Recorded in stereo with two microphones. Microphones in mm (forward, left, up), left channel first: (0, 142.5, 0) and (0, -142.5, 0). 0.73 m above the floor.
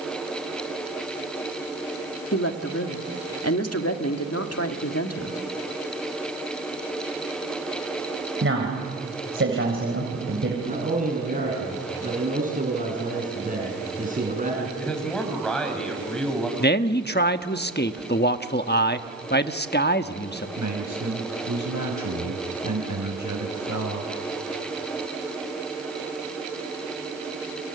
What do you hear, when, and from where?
2.3 s a woman speaking: 55° left (ahead or behind), 1.8 m
8.4 s a man speaking: 45° right (ahead or behind), 4.5 m
10.7 s a man speaking: 25° right (ahead or behind), 6 m
14.8 s a man speaking: 5° left (ahead or behind), 5.5 m
16.6 s a man speaking: 35° left (ahead or behind), 1.1 m
20.6 s a man speaking: 70° right (ahead or behind), 5 m